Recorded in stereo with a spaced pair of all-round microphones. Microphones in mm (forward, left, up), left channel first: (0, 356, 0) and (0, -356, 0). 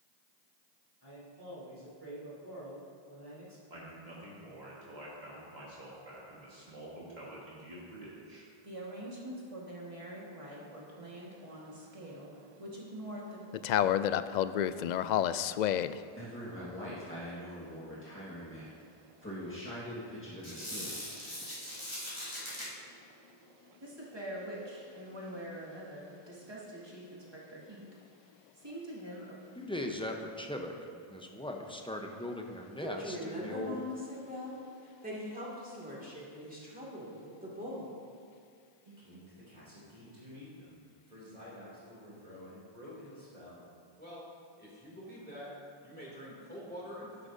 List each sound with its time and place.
1.0 s a man speaking: 30° right (ahead or behind), 3.5 m
3.7 s a man speaking: 85° right, 1.7 m
8.6 s a woman speaking: 50° right (ahead or behind), 1.8 m
13.5 s a man speaking: 80° left, 0.5 m
16.1 s a man speaking: 15° left (ahead or behind), 1.6 m
20.4 s a squeak: 55° left (ahead or behind), 3.5 m
23.8 s a woman speaking: 35° right (ahead or behind), 1.9 m
29.6 s a man speaking: 10° left (ahead or behind), 0.7 m
32.8 s a woman speaking: 10° right (ahead or behind), 2 m
38.9 s a man speaking: 80° right, 3 m
44.0 s a man speaking: 15° left (ahead or behind), 2.5 m